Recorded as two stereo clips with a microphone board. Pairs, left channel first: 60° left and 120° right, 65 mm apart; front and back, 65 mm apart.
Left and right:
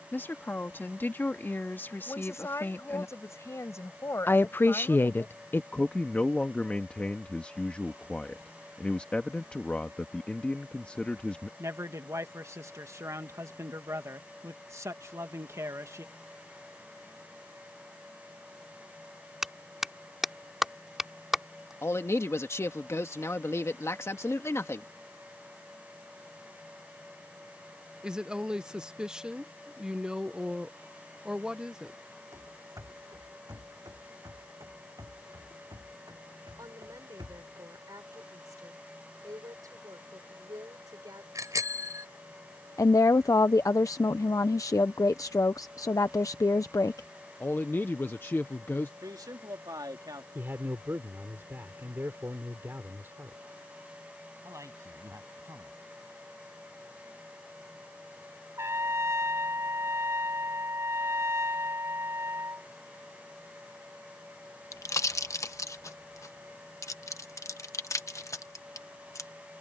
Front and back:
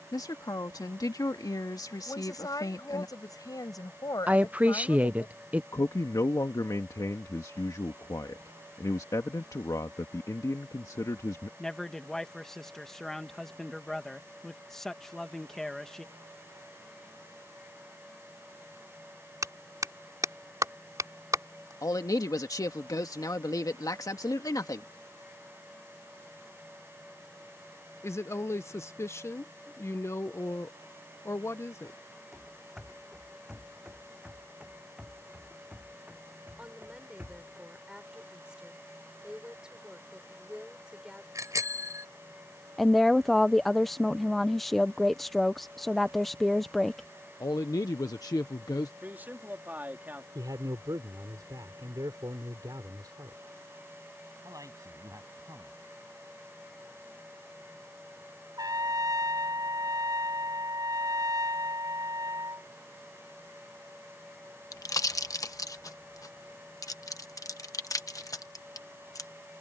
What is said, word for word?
Mister Carlton, did your ears receive a faint holds of its hands in horror, I appreciate it. It Koki no longer maintained his usual quiet, and it was evident to Rod that the Indian considered his... Never did wife or sister surround husband or brother with such loving care as she... All it needed was a cheerful ghost, and now I believe it lacks absolutely nothing. Is it only suspicion, you know, or or what is it? On the Monday, therefore, after Easter, they went to work with a will to gather. And therewithal the other smote him on his shield great strokes, so that their spears brake. All it needed was a cheerful ghost. To simplify, Count. He had no burden on his back, and therefore no doubt in his heart. I like you. You have come.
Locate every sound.
0.1 s a woman speaking: 5° left
2.1 s a woman speaking: 15° left
4.3 s a woman speaking: 115° left
5.7 s a man speaking: 10° right
11.6 s a man speaking: 80° right
19.4 s a clap: 155° left
21.8 s a man speaking: 20° left
28.0 s a woman speaking: 40° right
32.3 s running footsteps: 95° right; by 37.6 s 115° right
36.6 s a woman speaking: 100° right
41.4 s a bicycle bell: 150° right
42.8 s a woman speaking: 90° left
47.4 s a man speaking: 5° left
49.0 s a man speaking: 115° right
50.4 s a man speaking: 175° right
54.4 s a man speaking: 155° right
58.6 s a trumpet: 165° right
64.7 s a pop: 25° left